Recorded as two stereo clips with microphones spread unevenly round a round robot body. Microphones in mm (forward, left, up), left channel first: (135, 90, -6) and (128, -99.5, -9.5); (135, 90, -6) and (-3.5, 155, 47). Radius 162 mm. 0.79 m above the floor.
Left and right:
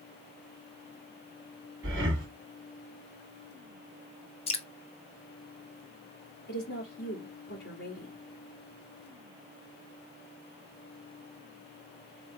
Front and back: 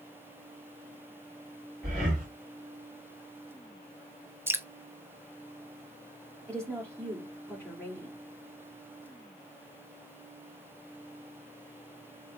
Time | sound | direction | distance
1.8 | breathing | 145° right | 1.1 m
4.5 | dripping | 60° left | 0.8 m
6.5 | a woman speaking | 75° left | 2.5 m